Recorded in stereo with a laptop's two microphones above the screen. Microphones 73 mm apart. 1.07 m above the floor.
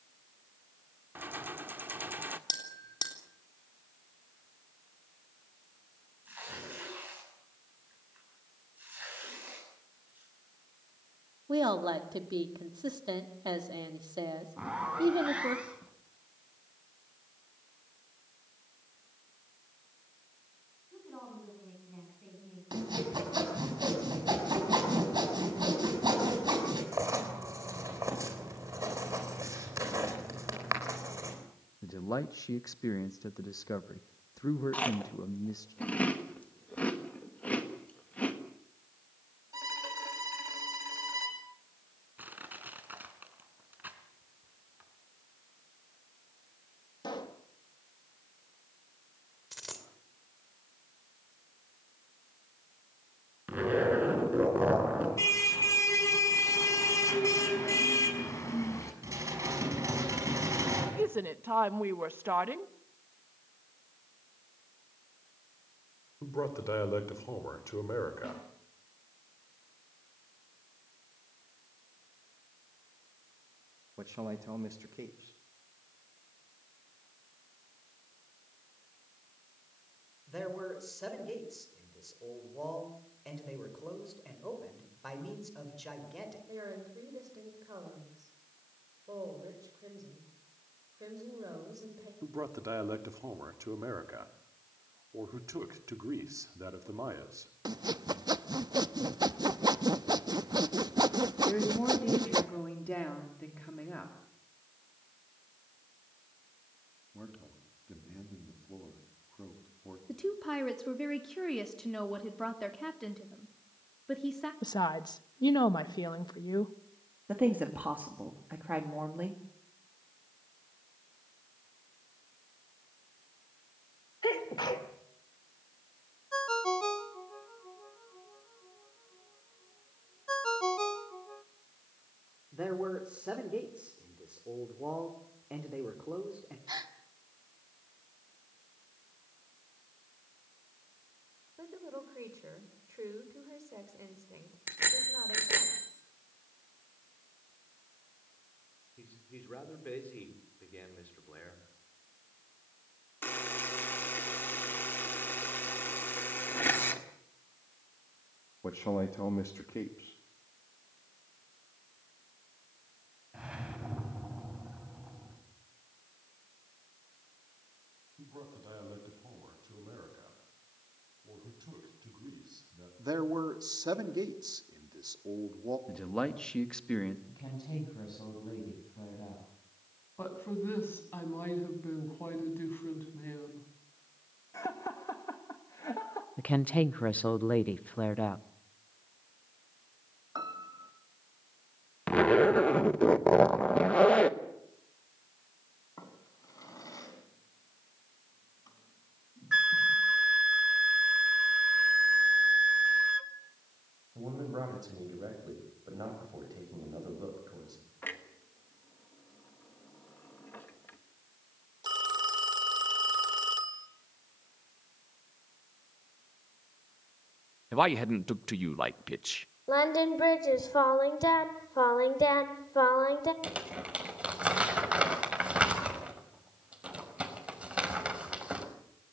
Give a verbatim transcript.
We all like to be consistent, as Annie says, even if we're The delight she experienced at the discovery threw her into a mischief. Isn't it time we were starting? Who brought the dialect of Homer to America? What shall I tell Mister Capes? There were seven gates in this old wall, and they were closed and opened by means of gigantic... They are in three distinct colorings: full, rich crimson, crimson rose, and pink. Who brought the dialect of Homer to America? Or who took to Greece that of the Mayas? There is more danger going down than coming up. Myrtle, demanding the floor, croaked forth. The two pirates were very curious to know what had brought their captain to them, but he sat... Besides, you know my feeling for you. The thing's impossible, I cried warmly. There were seven gates in this old wall, and they were closed and... But the little creature, true to her sex instinct, is not a cat. He's, he's rather busy, began Mister Blair. What shall I tell Mister Capes? Who brought the dialect of Homer to America? Or who took to Greece that... There were seven gates in this old wall. The delight she experienced... Cantankerous old lady flared out. But for this, I might have been quite a different man. The cantankerous old lady flared out. The woman brought it to me directly, but not before taking another look towards it. If I hadn't took to you like pitch. London Bridge is falling down, falling down, falling down.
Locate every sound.
1.1 s keys jangling: 30° right (ahead or behind), 1.7 m
2.5 s a bell: 80° left, 3.5 m
6.2 s tearing paper: 25° right (ahead or behind), 8 m
11.5 s a woman speaking: 80° right, 2.5 m
14.6 s a zipper: 15° right (ahead or behind), 6 m
20.9 s a woman speaking: 5° left (ahead or behind), 9.5 m
22.7 s sawing: 80° right, 6 m
26.9 s writing: 45° right (ahead or behind), 4.5 m
31.8 s a man speaking: 55° left (ahead or behind), 0.7 m
34.7 s chewing: 20° left (ahead or behind), 1.8 m
39.5 s a violin: 55° right (ahead or behind), 8.5 m
42.2 s crushing: 25° right (ahead or behind), 3.5 m
47.0 s a pop: 80° left, 1.4 m
49.5 s a dropped coin: centre (ahead or behind), 2 m
53.5 s a zipper: 25° right (ahead or behind), 4.5 m
55.2 s a car horn: 45° left (ahead or behind), 5 m
59.0 s dishes clattering: 45° right (ahead or behind), 5 m
61.0 s a woman speaking: 30° right (ahead or behind), 1.2 m
66.2 s a man speaking: 45° left (ahead or behind), 4 m
68.2 s a snare drum: 10° right (ahead or behind), 10 m
74.0 s a man speaking: 45° right (ahead or behind), 1.2 m
80.3 s a man speaking: 5° left (ahead or behind), 3.5 m
86.5 s a woman speaking: 55° right (ahead or behind), 5 m
92.2 s a man speaking: 50° right (ahead or behind), 3 m
97.7 s sawing: 70° right (ahead or behind), 0.8 m
101.5 s a woman speaking: 20° left (ahead or behind), 2.5 m
107.1 s a man speaking: 10° left (ahead or behind), 2.5 m
110.1 s a woman speaking: 5° left (ahead or behind), 2.5 m
114.6 s a woman speaking: 75° left (ahead or behind), 1.2 m
117.3 s a woman speaking: 25° right (ahead or behind), 2.5 m
124.2 s a sneeze: 85° left, 3 m
126.3 s a ringtone: 10° left (ahead or behind), 0.9 m
132.5 s a man speaking: 15° right (ahead or behind), 3.5 m
136.7 s a gasp: 70° right (ahead or behind), 1.5 m
141.6 s a woman speaking: 45° right (ahead or behind), 4.5 m
144.7 s a bicycle bell: 30° right (ahead or behind), 2.5 m
149.0 s a man speaking: 25° left (ahead or behind), 3.5 m
153.2 s a buzzer: 30° left (ahead or behind), 1.5 m
158.6 s a man speaking: 45° left (ahead or behind), 1.6 m
163.3 s a whoosh: 15° right (ahead or behind), 6.5 m
168.2 s a man speaking: 85° right, 8.5 m
173.0 s a man speaking: 65° right (ahead or behind), 1.6 m
175.9 s a man speaking: 10° left (ahead or behind), 1.9 m
177.3 s a woman speaking: 75° left (ahead or behind), 6.5 m
180.2 s a woman speaking: 30° left (ahead or behind), 7.5 m
184.5 s laughter: 45° left (ahead or behind), 1.8 m
186.4 s a woman speaking: 20° left (ahead or behind), 0.6 m
190.3 s a piano: 65° right (ahead or behind), 2.5 m
192.1 s a zipper: 20° left (ahead or behind), 1.0 m
196.0 s a drawer: 55° left (ahead or behind), 3.5 m
199.5 s a flute: 10° right (ahead or behind), 1.7 m
204.2 s a man speaking: 65° right (ahead or behind), 7 m
208.0 s a clunk: 30° left (ahead or behind), 1.6 m
211.8 s a phone ringing: 80° right, 1.8 m
217.7 s a man speaking: centre (ahead or behind), 0.5 m
219.7 s singing: 60° left (ahead or behind), 1.5 m
223.4 s crumpling: 15° right (ahead or behind), 6 m